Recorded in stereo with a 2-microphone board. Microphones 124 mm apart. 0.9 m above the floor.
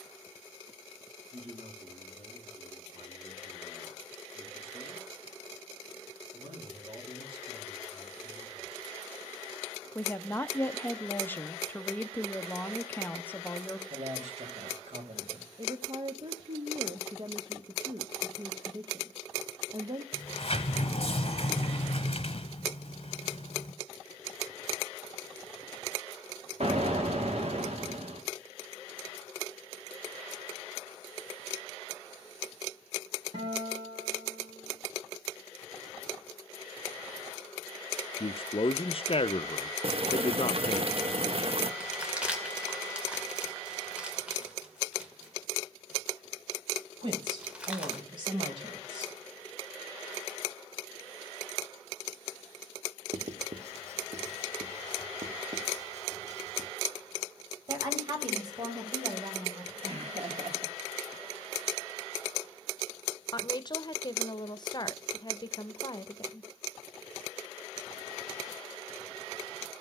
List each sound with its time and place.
1.3 s a man speaking: 45° right (ahead or behind), 8.5 m
6.3 s a man speaking: 45° right (ahead or behind), 8.5 m
9.9 s a woman speaking: 15° left (ahead or behind), 0.8 m
13.9 s a man speaking: 65° right (ahead or behind), 3.5 m
15.6 s a woman speaking: 40° right (ahead or behind), 1.0 m
20.1 s a sliding door: 50° left (ahead or behind), 1.1 m
26.6 s an explosion: 55° right (ahead or behind), 2.5 m
33.3 s a guitar: 40° right (ahead or behind), 7.5 m
38.2 s a man speaking: 50° left (ahead or behind), 0.5 m
39.8 s boiling: 50° right (ahead or behind), 0.7 m
41.8 s crumpling: 10° right (ahead or behind), 2 m
47.0 s a woman speaking: 40° right (ahead or behind), 5 m
53.1 s writing: 65° right (ahead or behind), 0.9 m
57.7 s a woman speaking: 30° right (ahead or behind), 4.5 m
59.8 s laughter: 60° right (ahead or behind), 1.7 m
63.3 s a woman speaking: 35° left (ahead or behind), 0.8 m